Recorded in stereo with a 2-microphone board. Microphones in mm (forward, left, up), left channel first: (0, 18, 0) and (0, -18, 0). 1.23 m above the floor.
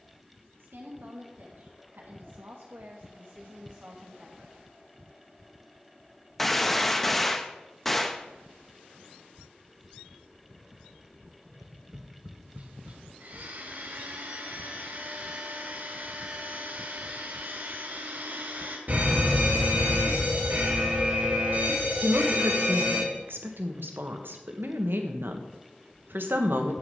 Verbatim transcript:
Skin and bone the fish, cut into small squares, and season with salt and pepper. He looked at her keenly, expecting a response, but Mary made him none. For some moments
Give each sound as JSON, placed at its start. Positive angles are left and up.
{"t": 0.6, "sound": "a woman speaking", "side_deg": -60, "distance_m": 2.0}
{"t": 6.4, "sound": "a gunshot", "side_deg": 5, "distance_m": 0.6}
{"t": 11.4, "sound": "tapping", "side_deg": -35, "distance_m": 0.8}
{"t": 13.2, "sound": "a blender", "side_deg": -55, "distance_m": 1.6}
{"t": 18.9, "sound": "a fire alarm", "side_deg": -45, "distance_m": 2.0}
{"t": 22.0, "sound": "a woman speaking", "side_deg": -75, "distance_m": 1.1}